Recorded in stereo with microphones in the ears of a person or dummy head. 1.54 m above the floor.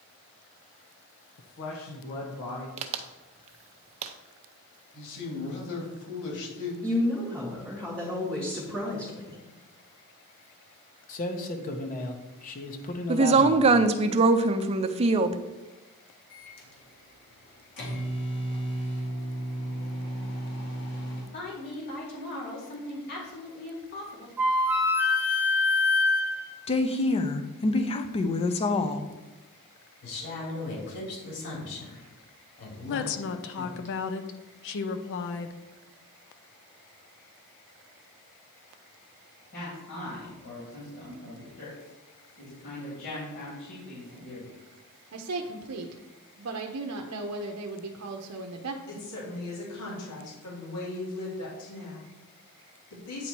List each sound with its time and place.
1.4 s a man speaking: 70° left (ahead or behind), 1.0 m; by 2.7 s 80° left, 2.0 m
2.8 s a crack: 40° right (ahead or behind), 0.6 m
4.9 s a man speaking: 60° left (ahead or behind), 3.5 m
6.8 s a woman speaking: 5° left (ahead or behind), 2 m
11.1 s a man speaking: 40° left (ahead or behind), 1.0 m
13.1 s a woman speaking: 30° right (ahead or behind), 0.6 m
16.3 s a microwave: 60° left (ahead or behind), 2.5 m
21.3 s a woman speaking: 50° left (ahead or behind), 3 m
24.4 s a flute: 10° right (ahead or behind), 1.2 m
26.7 s a woman speaking: 30° left (ahead or behind), 0.7 m
30.0 s a woman speaking: 60° left (ahead or behind), 3.5 m
32.9 s a woman speaking: 60° left (ahead or behind), 0.7 m
39.5 s a man speaking: 55° left (ahead or behind), 3.5 m
45.1 s a woman speaking: 80° right, 0.7 m
48.9 s a woman speaking: 85° left, 3 m